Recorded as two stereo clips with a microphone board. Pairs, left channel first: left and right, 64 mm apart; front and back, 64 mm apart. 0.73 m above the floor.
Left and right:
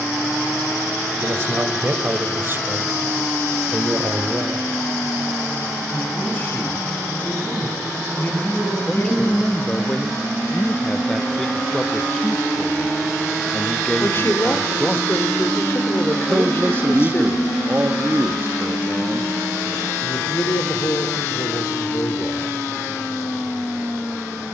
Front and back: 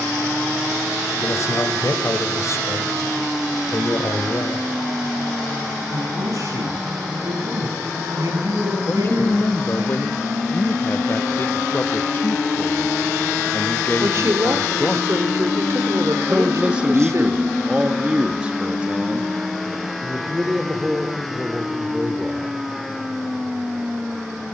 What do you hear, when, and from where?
1.2 s a man speaking: 35° right, 3 m
5.9 s a man speaking: 150° left, 8 m
8.9 s a man speaking: 15° left, 0.7 m
14.0 s a woman speaking: 140° left, 2 m
16.3 s a man speaking: 115° right, 1.3 m
20.0 s a man speaking: 95° left, 2.5 m